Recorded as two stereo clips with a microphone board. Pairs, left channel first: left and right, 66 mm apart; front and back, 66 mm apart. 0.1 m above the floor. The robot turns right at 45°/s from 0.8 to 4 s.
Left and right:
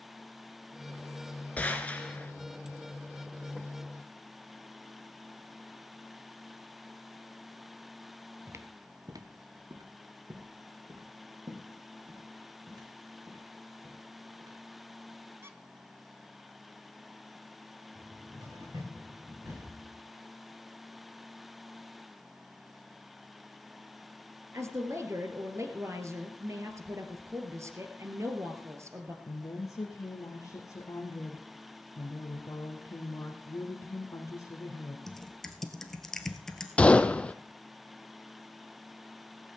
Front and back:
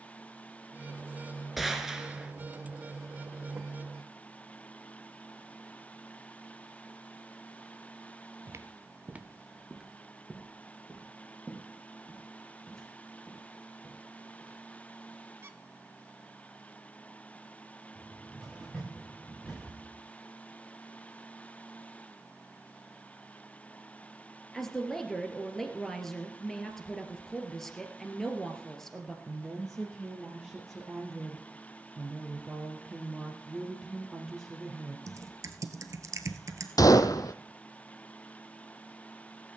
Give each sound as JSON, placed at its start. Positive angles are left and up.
{"t": 1.6, "sound": "a gunshot", "azimuth_deg": 95, "distance_m": 1.3}
{"t": 8.5, "sound": "footsteps", "azimuth_deg": -135, "distance_m": 0.9}
{"t": 15.4, "sound": "a squeak", "azimuth_deg": -130, "distance_m": 0.7}
{"t": 17.9, "sound": "a cupboard door", "azimuth_deg": -85, "distance_m": 9.0}
{"t": 24.5, "sound": "a woman speaking", "azimuth_deg": -80, "distance_m": 2.0}
{"t": 29.3, "sound": "a woman speaking", "azimuth_deg": 95, "distance_m": 2.0}
{"t": 35.1, "sound": "typing on a keyboard", "azimuth_deg": 175, "distance_m": 1.2}
{"t": 36.8, "sound": "a gunshot", "azimuth_deg": 20, "distance_m": 0.6}